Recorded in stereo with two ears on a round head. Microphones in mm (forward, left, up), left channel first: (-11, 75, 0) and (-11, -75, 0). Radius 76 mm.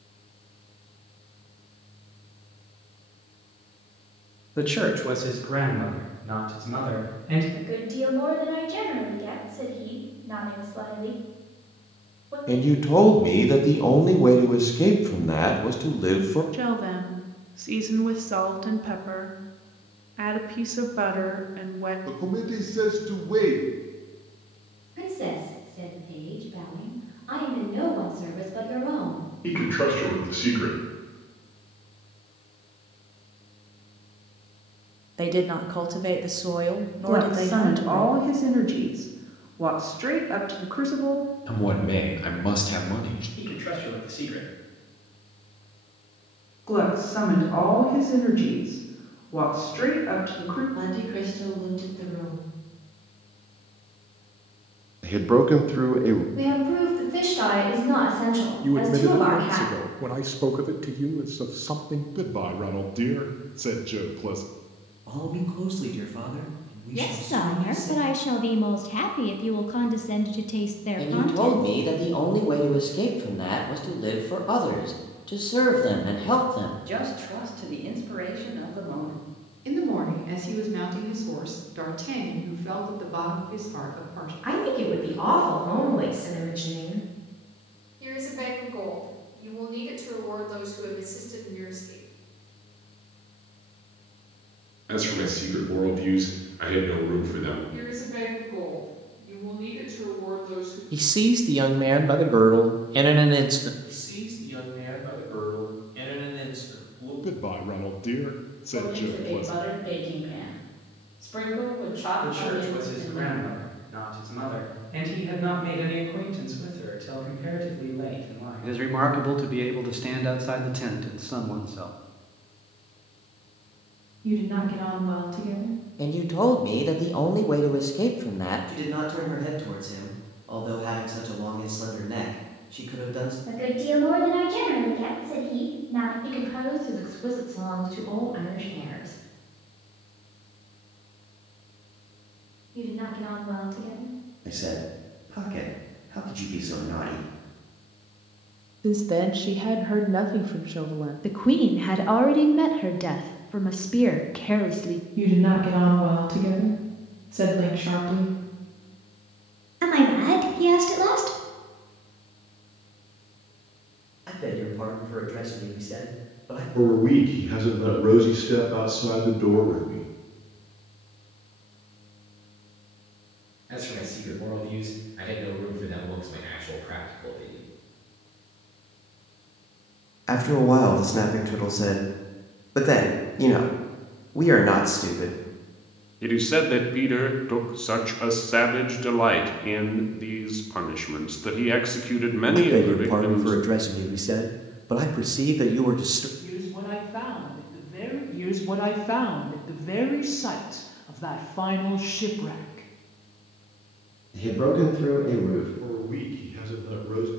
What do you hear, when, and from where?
4.6 s a man speaking: 20° left (ahead or behind), 0.7 m; by 7.4 s 50° right (ahead or behind), 4 m
7.5 s a woman speaking: 20° right (ahead or behind), 2.5 m
12.5 s a man speaking: 20° left (ahead or behind), 0.6 m
16.5 s a woman speaking: 50° right (ahead or behind), 0.7 m
22.1 s a man speaking: 25° right (ahead or behind), 0.9 m
25.0 s a woman speaking: 60° right (ahead or behind), 3.5 m
29.4 s a man speaking: 15° left (ahead or behind), 2.5 m
35.2 s a woman speaking: 25° right (ahead or behind), 0.6 m
37.1 s a woman speaking: 20° right (ahead or behind), 1.1 m
41.5 s a man speaking: 30° left (ahead or behind), 0.9 m
43.4 s a man speaking: 70° left (ahead or behind), 2.5 m
46.7 s a woman speaking: 15° left (ahead or behind), 1.8 m
50.7 s a woman speaking: 35° right (ahead or behind), 3 m
55.0 s a man speaking: 10° right (ahead or behind), 0.6 m
56.4 s a woman speaking: 20° right (ahead or behind), 3 m
58.6 s a man speaking: 15° right (ahead or behind), 0.6 m
62.1 s a man speaking: 35° right (ahead or behind), 0.7 m
65.1 s a man speaking: 35° right (ahead or behind), 1.3 m
66.9 s a woman speaking: 45° left (ahead or behind), 0.6 m
71.0 s a man speaking: 30° left (ahead or behind), 0.9 m
76.9 s a man speaking: 50° right (ahead or behind), 1.5 m
79.7 s a woman speaking: 70° right (ahead or behind), 1.7 m
84.4 s a woman speaking: 5° right (ahead or behind), 3 m
88.0 s a woman speaking: 25° right (ahead or behind), 3 m
94.9 s a man speaking: 60° right (ahead or behind), 1.7 m
97.7 s a woman speaking: 55° right (ahead or behind), 1.9 m
100.9 s a man speaking: 25° right (ahead or behind), 0.5 m
103.8 s a man speaking: 70° right (ahead or behind), 3 m
107.2 s a man speaking: 40° left (ahead or behind), 0.6 m
108.7 s a woman speaking: 15° left (ahead or behind), 2.5 m
112.2 s a man speaking: 55° right (ahead or behind), 3.5 m
118.6 s a man speaking: 5° right (ahead or behind), 0.8 m
124.2 s a woman speaking: 50° right (ahead or behind), 1.7 m
126.0 s a man speaking: 20° left (ahead or behind), 0.7 m
128.7 s a man speaking: 30° right (ahead or behind), 1.2 m
133.5 s a woman speaking: 25° right (ahead or behind), 2 m
136.2 s a woman speaking: 5° right (ahead or behind), 2.5 m
142.7 s a woman speaking: 55° right (ahead or behind), 3 m
144.4 s a man speaking: 50° right (ahead or behind), 1.0 m
148.8 s a woman speaking: 25° right (ahead or behind), 0.6 m
151.2 s a woman speaking: 5° left (ahead or behind), 0.6 m
155.2 s a woman speaking: 50° right (ahead or behind), 1.0 m
159.8 s a woman speaking: 50° right (ahead or behind), 1.2 m
164.3 s a man speaking: 5° right (ahead or behind), 2.5 m
166.7 s a man speaking: 70° right (ahead or behind), 3 m
173.7 s a man speaking: 80° right, 3.5 m
180.3 s a man speaking: 20° left (ahead or behind), 0.8 m
186.2 s a man speaking: 5° left (ahead or behind), 0.9 m
192.6 s a man speaking: 25° right (ahead or behind), 0.7 m
196.4 s a woman speaking: 5° left (ahead or behind), 2.5 m
198.3 s a woman speaking: 15° left (ahead or behind), 0.8 m
204.3 s a man speaking: 35° left (ahead or behind), 1.3 m
205.8 s a man speaking: 50° right (ahead or behind), 1.8 m